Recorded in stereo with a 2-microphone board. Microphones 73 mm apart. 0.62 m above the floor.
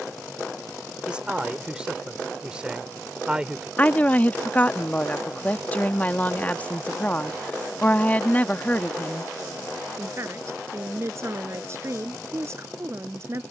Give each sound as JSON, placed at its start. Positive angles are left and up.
{"t": 1.1, "sound": "a man speaking", "side_deg": -15}
{"t": 3.8, "sound": "a woman speaking", "side_deg": 20}
{"t": 10.0, "sound": "a woman speaking", "side_deg": -40}